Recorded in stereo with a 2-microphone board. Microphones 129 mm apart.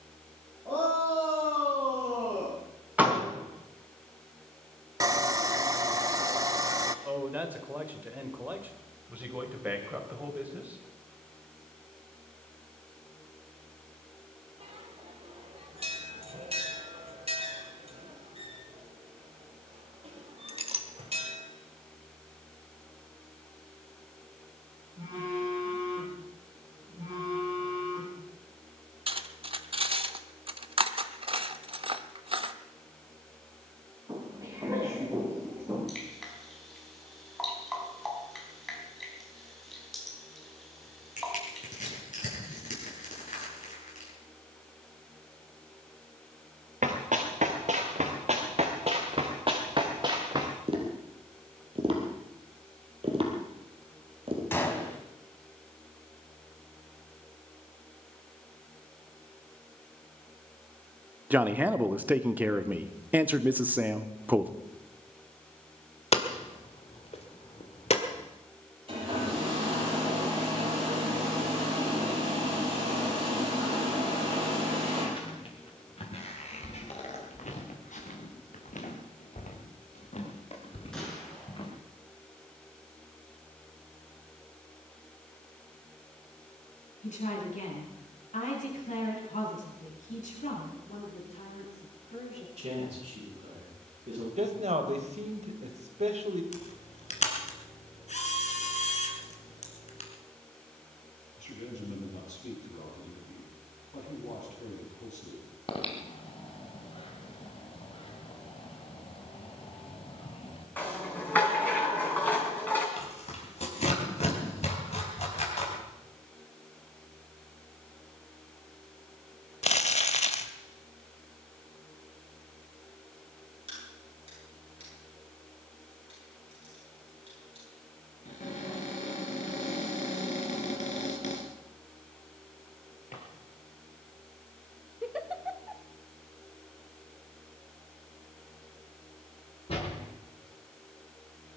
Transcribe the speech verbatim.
Oh, that's a collection to end collection. Was he going to bankrupt the whole business? Johnny Hannibal is taking care of me, answered Missus Sam coldly. He tried again. I declare it positively. He trumped one of the tyrants of Persia. Chance, she declared. So just now they seemed especially... Mister Benjamin did not speak throughout the interview, but he watched very closely.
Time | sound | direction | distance
0.7 | a shout | 20° right (ahead or behind) | 8.5 m
3.0 | a door slam | 10° right (ahead or behind) | 4 m
5.0 | sawing | 30° right (ahead or behind) | 0.7 m
7.0 | a man speaking | 15° right (ahead or behind) | 2.0 m
9.1 | a man speaking | 15° right (ahead or behind) | 3 m
14.6 | a bell | 55° right (ahead or behind) | 2.5 m
20.5 | a clink | 55° right (ahead or behind) | 1.4 m
25.0 | a phone buzzing | 30° right (ahead or behind) | 10 m
29.1 | cutlery clinking | 45° right (ahead or behind) | 0.8 m
34.1 | footsteps | 30° right (ahead or behind) | 3 m
35.9 | dripping | centre (ahead or behind) | 4.5 m
41.2 | crushing | 80° left | 6 m
46.8 | running footsteps | 80° right | 3 m
50.7 | tapping | 45° right (ahead or behind) | 3.5 m
54.5 | a gunshot | 15° left (ahead or behind) | 2 m
61.3 | a man speaking | 15° right (ahead or behind) | 0.9 m
66.1 | hammering | 55° left (ahead or behind) | 1.8 m
68.9 | a hair dryer | 45° right (ahead or behind) | 7 m
75.2 | footsteps | 45° left (ahead or behind) | 5 m
80.9 | a gunshot | 5° left (ahead or behind) | 6.5 m
87.0 | a woman speaking | 75° left (ahead or behind) | 7 m
90.9 | a woman speaking | 65° left (ahead or behind) | 5 m
92.6 | a man speaking | 50° right (ahead or behind) | 9 m
94.4 | a man speaking | 65° right (ahead or behind) | 2.5 m
96.5 | a camera shutter | 65° left (ahead or behind) | 2.5 m
101.4 | a man speaking | 70° left (ahead or behind) | 6.5 m
105.7 | breathing | 50° left (ahead or behind) | 2.5 m
110.8 | a rattle | 15° left (ahead or behind) | 3.5 m
113.0 | tearing paper | 60° left (ahead or behind) | 4.5 m
119.6 | crumpling | 60° left (ahead or behind) | 0.9 m
123.7 | a crack | 50° right (ahead or behind) | 10 m
128.2 | a cupboard door | 70° left (ahead or behind) | 3 m
133.1 | a drawer | 80° left | 4 m
135.0 | a giggle | 10° right (ahead or behind) | 1.4 m
139.7 | a door slam | 50° left (ahead or behind) | 5.5 m